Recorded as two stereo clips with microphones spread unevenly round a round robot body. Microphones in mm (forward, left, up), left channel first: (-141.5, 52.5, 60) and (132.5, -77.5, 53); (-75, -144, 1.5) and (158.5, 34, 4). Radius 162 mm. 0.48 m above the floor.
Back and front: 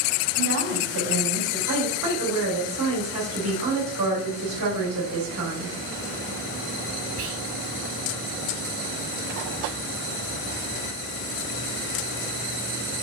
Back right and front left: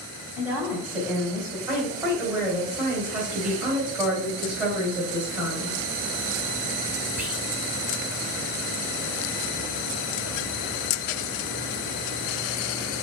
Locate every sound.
0.4 s a woman speaking: 50° right, 3.5 m
1.7 s a woman speaking: 50° right, 2.5 m
7.2 s whispering: 45° right, 2 m